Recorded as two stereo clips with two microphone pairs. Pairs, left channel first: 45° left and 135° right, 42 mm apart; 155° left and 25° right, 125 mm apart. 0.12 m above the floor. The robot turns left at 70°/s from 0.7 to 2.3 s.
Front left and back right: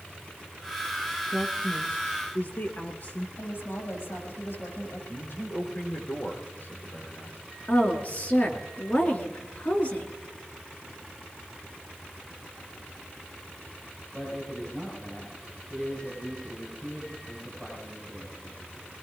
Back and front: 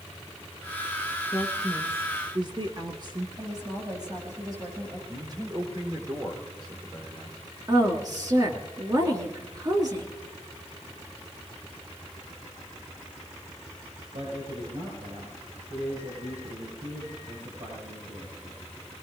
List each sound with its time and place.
1.3 s a woman speaking: 85° left, 2 m; by 3.3 s 15° left, 2 m
3.4 s a woman speaking: 30° left, 7.5 m
5.1 s a man speaking: 25° left, 4.5 m
7.7 s a woman speaking: 15° left, 2 m
14.1 s a man speaking: 20° right, 6 m